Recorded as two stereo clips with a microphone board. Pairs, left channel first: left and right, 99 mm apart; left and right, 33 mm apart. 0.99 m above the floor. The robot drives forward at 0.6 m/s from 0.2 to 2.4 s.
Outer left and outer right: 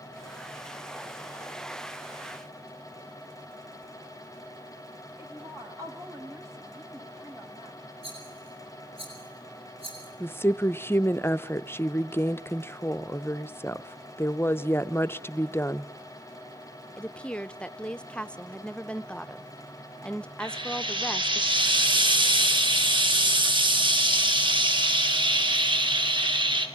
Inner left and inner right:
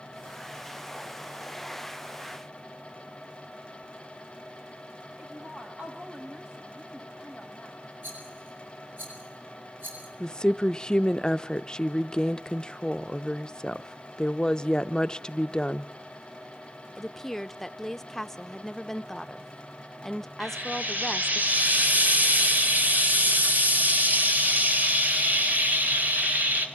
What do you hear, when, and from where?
5.2 s a woman speaking: 30° right (ahead or behind), 6 m
8.0 s a rattle: 70° right (ahead or behind), 10 m
10.2 s a woman speaking: 25° left (ahead or behind), 0.8 m
17.0 s a woman speaking: 10° left (ahead or behind), 0.8 m
20.4 s frying: 55° right (ahead or behind), 3 m